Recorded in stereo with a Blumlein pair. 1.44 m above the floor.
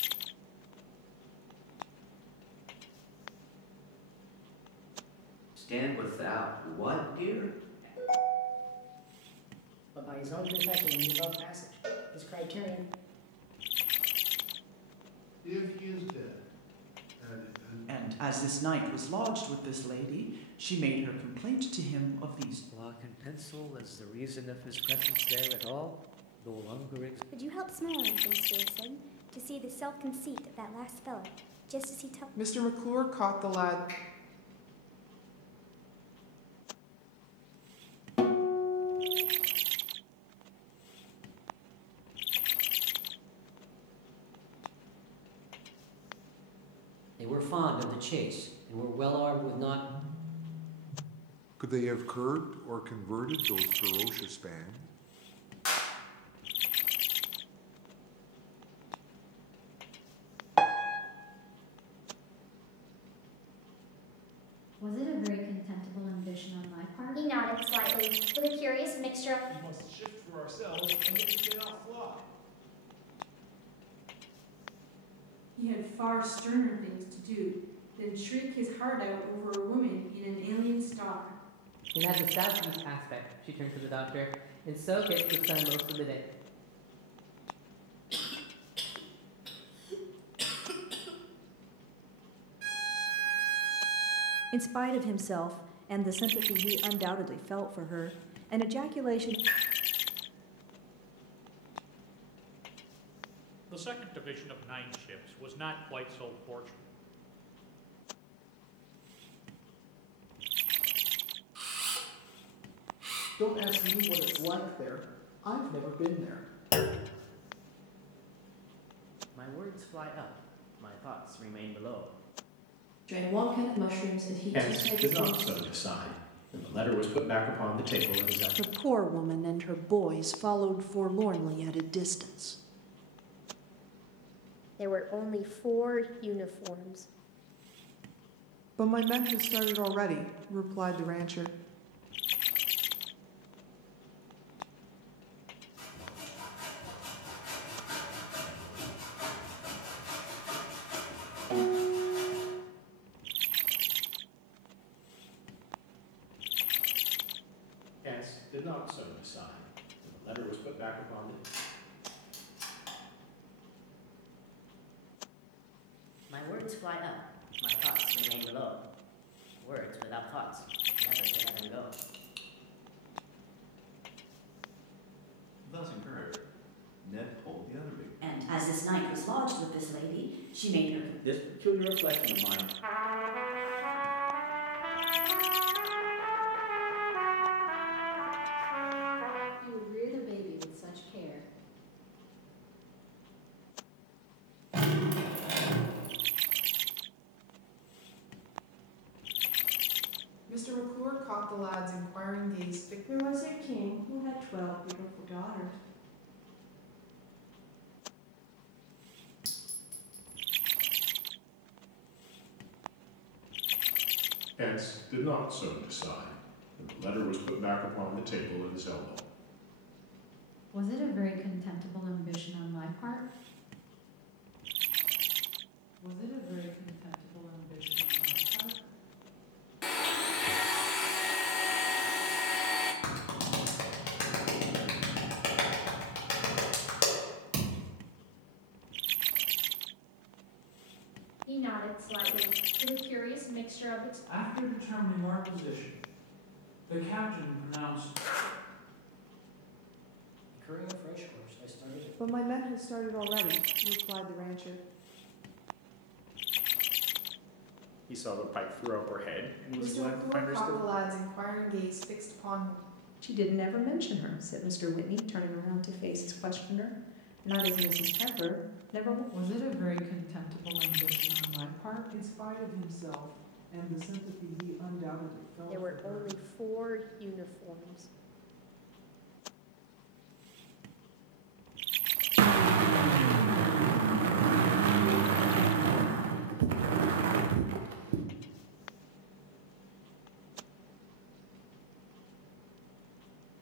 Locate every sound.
5.6 s a man speaking: 25° left, 2.5 m; by 7.9 s 80° left, 2.5 m
8.0 s a ringtone: 70° left, 2.5 m
9.9 s a man speaking: 5° left, 2 m
11.8 s a cowbell: 20° right, 2 m
15.4 s a man speaking: 35° left, 3 m
17.9 s a woman speaking: 40° right, 0.9 m
22.7 s a man speaking: 15° left, 0.8 m
27.3 s a woman speaking: 10° right, 0.6 m
32.4 s a woman speaking: 30° left, 0.9 m
33.9 s a finger snap: 60° left, 3 m
38.2 s a guitar: 25° left, 1.3 m
47.2 s a man speaking: 45° right, 1.1 m
49.9 s a phone buzzing: 15° right, 1.7 m
51.6 s a man speaking: 20° right, 0.6 m
55.6 s a clap: 40° left, 2.5 m
60.6 s a piano: 5° right, 0.5 m
64.8 s a woman speaking: 15° left, 1.8 m
67.2 s a woman speaking: 25° left, 1.7 m
69.5 s a man speaking: 50° right, 1.9 m
75.6 s a woman speaking: 55° right, 1.6 m
82.0 s a man speaking: 40° right, 0.8 m
88.1 s a cough: straight ahead, 2.0 m
92.6 s a violin: 40° right, 0.9 m
94.5 s a woman speaking: 20° right, 0.6 m
99.5 s tapping: 65° left, 3 m
103.7 s a man speaking: 15° right, 1.0 m
111.5 s a camera shutter: 25° right, 1.0 m
113.4 s a woman speaking: 40° left, 0.9 m
116.7 s a clunk: 40° left, 0.6 m
119.3 s a man speaking: 25° right, 0.7 m
123.1 s a woman speaking: 15° left, 2 m
124.5 s a man speaking: 25° left, 2 m
128.6 s a woman speaking: 25° right, 0.6 m
134.8 s a woman speaking: 15° left, 0.5 m
138.8 s a woman speaking: 25° right, 0.5 m
145.8 s sawing: 35° left, 3 m
151.5 s a guitar: 45° right, 3 m
158.0 s a man speaking: 60° left, 3 m
161.4 s a camera shutter: 35° left, 2.5 m
166.3 s a man speaking: 45° left, 1.2 m
171.9 s keys jangling: 5° left, 0.8 m
175.6 s a man speaking: 35° left, 2.5 m
178.2 s a woman speaking: 60° right, 1.2 m
181.2 s a man speaking: 65° right, 0.7 m
182.8 s a trumpet: 15° right, 1.3 m
189.6 s a woman speaking: 40° left, 3 m
194.7 s dripping: 40° right, 3 m
200.5 s a woman speaking: 15° left, 2.5 m
203.1 s a woman speaking: 25° left, 1.4 m
209.4 s a clink: 30° left, 3 m
214.6 s a man speaking: 45° left, 3 m
220.7 s a woman speaking: 25° left, 1.8 m
226.0 s a woman speaking: 35° left, 1.6 m
229.8 s a blender: 25° left, 0.9 m
233.0 s a clap: 55° left, 1.7 m
237.5 s a thud: 45° right, 2 m
241.5 s a woman speaking: 70° left, 2.5 m
244.3 s a man speaking: 65° left, 2.5 m
248.2 s a zipper: 45° left, 0.7 m
250.5 s a man speaking: 5° left, 2 m
252.2 s a woman speaking: 15° right, 0.7 m
258.1 s a man speaking: 10° left, 1.2 m
259.8 s a woman speaking: 50° right, 1.1 m
263.2 s a woman speaking: 50° left, 0.9 m
269.3 s a woman speaking: 20° left, 1.6 m
272.1 s a woman speaking: 40° right, 1.8 m
275.7 s a woman speaking: straight ahead, 0.7 m
282.4 s a drill: 60° right, 0.6 m